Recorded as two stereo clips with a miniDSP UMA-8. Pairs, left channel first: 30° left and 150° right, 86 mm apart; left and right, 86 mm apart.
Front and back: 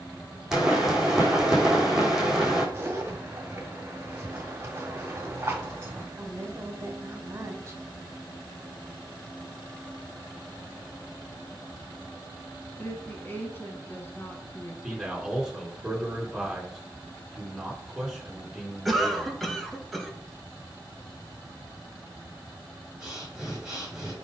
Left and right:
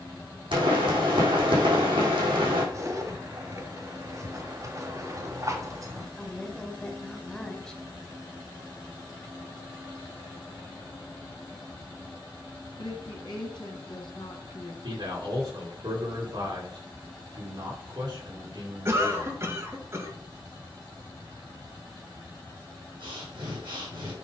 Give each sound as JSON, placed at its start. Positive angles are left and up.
{"t": 0.5, "sound": "a pop", "azimuth_deg": -65, "distance_m": 4.0}
{"t": 2.7, "sound": "a zipper", "azimuth_deg": -110, "distance_m": 1.6}
{"t": 6.2, "sound": "a woman speaking", "azimuth_deg": 170, "distance_m": 1.6}
{"t": 12.8, "sound": "a woman speaking", "azimuth_deg": 90, "distance_m": 1.9}
{"t": 14.8, "sound": "a man speaking", "azimuth_deg": -70, "distance_m": 4.0}
{"t": 18.9, "sound": "a cough", "azimuth_deg": -60, "distance_m": 1.9}
{"t": 23.0, "sound": "breathing", "azimuth_deg": -65, "distance_m": 4.5}